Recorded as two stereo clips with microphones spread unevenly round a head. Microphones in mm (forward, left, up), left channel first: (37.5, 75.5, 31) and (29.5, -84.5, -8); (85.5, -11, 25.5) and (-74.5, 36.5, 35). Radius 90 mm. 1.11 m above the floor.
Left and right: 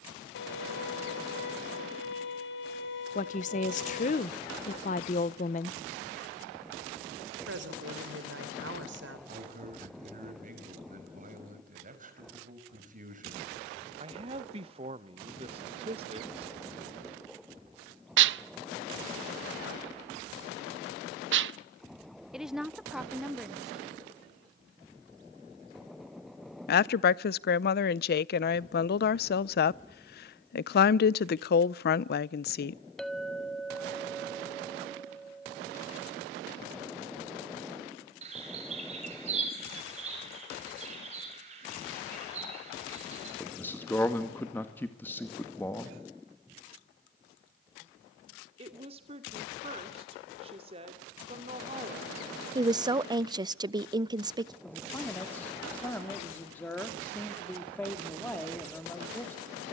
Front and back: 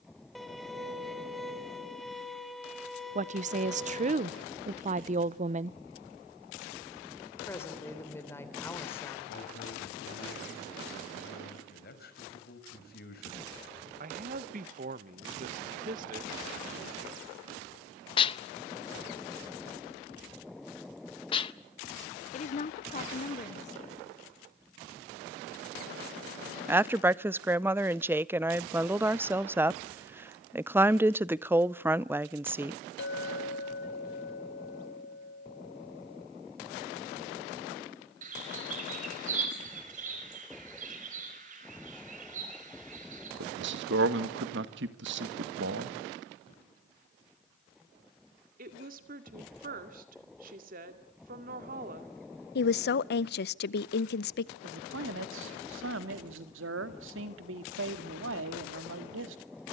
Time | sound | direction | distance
0.3 | a violin | 75° left | 2.5 m
3.1 | a woman speaking | 130° left | 0.8 m
7.5 | a woman speaking | 95° right | 3.5 m
9.3 | a man speaking | 55° right | 5.5 m
14.0 | a man speaking | 150° right | 0.8 m
18.2 | dishes clattering | 80° right | 0.5 m
22.3 | a woman speaking | 20° right | 0.8 m
26.7 | a woman speaking | 85° left | 0.6 m
33.0 | a clink | straight ahead | 1.2 m
38.2 | a bird | 150° right | 6 m
43.4 | a man speaking | 170° left | 2.0 m
48.6 | a woman speaking | 155° right | 2.5 m
52.5 | a woman speaking | 35° right | 0.7 m
54.6 | a man speaking | 170° left | 2 m